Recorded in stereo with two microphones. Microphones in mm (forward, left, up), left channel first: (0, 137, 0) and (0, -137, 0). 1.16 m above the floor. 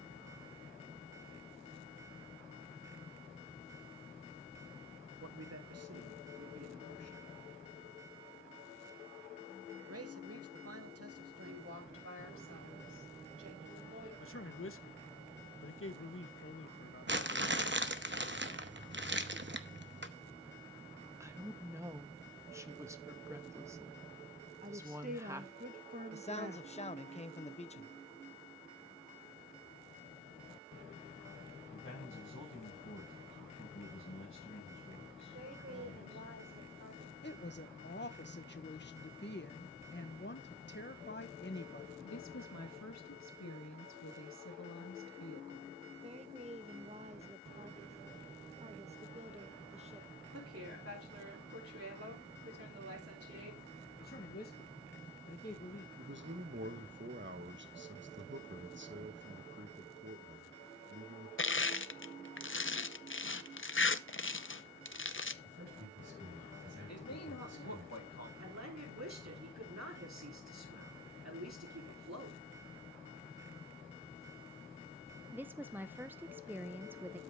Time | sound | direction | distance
5.2 | a man speaking | 55° right (ahead or behind) | 0.9 m
9.8 | a man speaking | 60° right (ahead or behind) | 1.0 m
11.4 | a woman speaking | 50° right (ahead or behind) | 4.5 m
14.2 | a man speaking | 50° left (ahead or behind) | 0.9 m
17.1 | crumpling | 40° right (ahead or behind) | 0.8 m
21.2 | a woman speaking | 10° right (ahead or behind) | 1.0 m
24.6 | a woman speaking | 30° right (ahead or behind) | 1.1 m
26.1 | a man speaking | 25° left (ahead or behind) | 0.7 m
31.7 | a man speaking | 50° left (ahead or behind) | 6 m
35.3 | a woman speaking | 50° right (ahead or behind) | 4 m
37.2 | a woman speaking | 40° left (ahead or behind) | 1.0 m
42.0 | a woman speaking | 75° left (ahead or behind) | 1.7 m
46.0 | a woman speaking | 25° right (ahead or behind) | 1.1 m
50.3 | a woman speaking | 55° right (ahead or behind) | 3.5 m
54.0 | a man speaking | 35° left (ahead or behind) | 1.4 m
56.0 | a man speaking | 45° right (ahead or behind) | 1.1 m
61.4 | crushing | 45° left (ahead or behind) | 0.5 m
65.4 | a man speaking | 45° right (ahead or behind) | 4.5 m
66.9 | a man speaking | 65° left (ahead or behind) | 2.5 m
68.4 | a woman speaking | 75° right (ahead or behind) | 3.5 m
75.3 | a woman speaking | 5° right (ahead or behind) | 0.6 m